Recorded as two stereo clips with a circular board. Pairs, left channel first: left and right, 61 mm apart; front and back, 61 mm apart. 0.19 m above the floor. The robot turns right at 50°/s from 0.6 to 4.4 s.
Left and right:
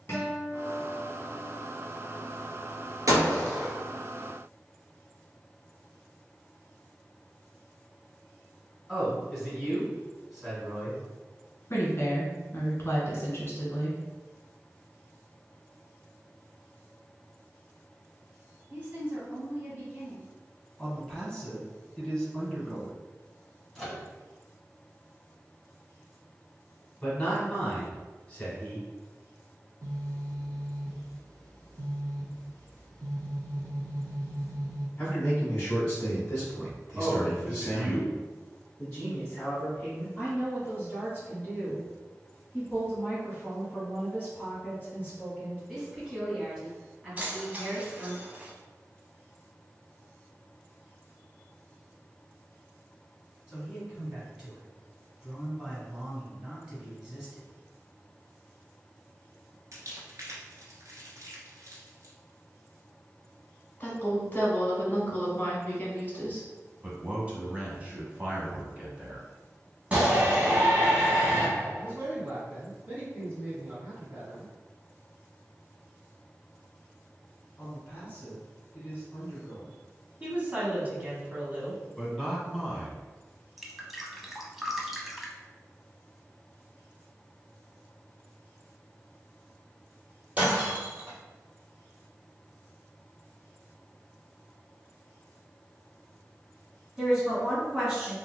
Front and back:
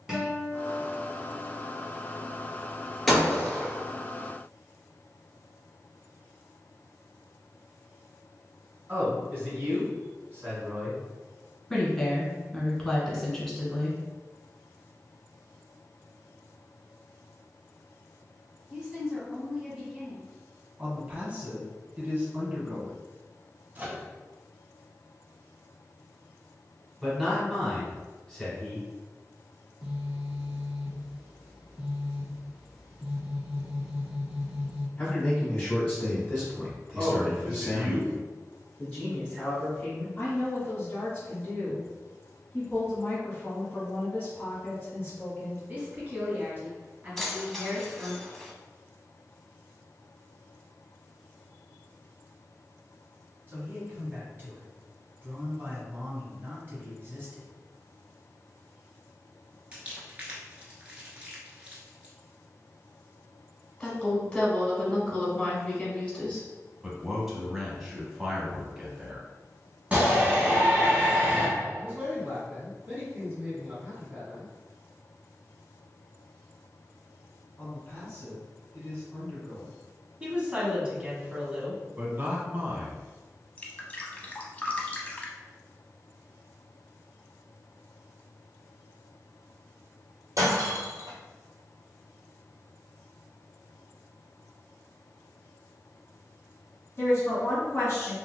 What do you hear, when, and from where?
0.1 s a guitar: 100° left, 1.4 m; by 1.6 s 150° left, 1.4 m
3.1 s breaking glass: 85° right, 1.1 m; by 3.7 s 55° right, 1.1 m
8.9 s a man speaking: 165° right, 2.0 m
11.7 s a woman speaking: 70° left, 1.3 m
18.7 s a woman speaking: 110° right, 1.1 m
20.8 s a man speaking: 155° left, 1.3 m
23.8 s a microwave: 175° left, 1.1 m
27.0 s a man speaking: 75° left, 1.1 m
29.8 s a phone buzzing: 100° right, 1.1 m
35.0 s a man speaking: 30° left, 1.9 m
37.0 s a man speaking: 120° right, 1.1 m
38.8 s a man speaking: 45° left, 1.2 m
40.2 s a woman speaking: 50° left, 2.0 m
45.7 s a woman speaking: 165° right, 1.6 m
47.2 s keys jangling: 80° right, 0.7 m
53.5 s a man speaking: 160° right, 1.7 m
59.7 s crumpling: 110° right, 1.0 m
63.8 s a woman speaking: 60° left, 1.2 m
66.8 s a man speaking: 105° right, 1.0 m
69.9 s a shout: 135° right, 1.1 m
71.8 s a man speaking: 130° right, 2.0 m
77.6 s a man speaking: 45° left, 2.0 m
80.2 s a woman speaking: 120° right, 1.1 m
82.0 s a man speaking: 165° left, 1.2 m
83.6 s dripping: 5° right, 0.6 m
90.4 s breaking glass: 155° right, 1.3 m
97.0 s a woman speaking: 10° right, 2.0 m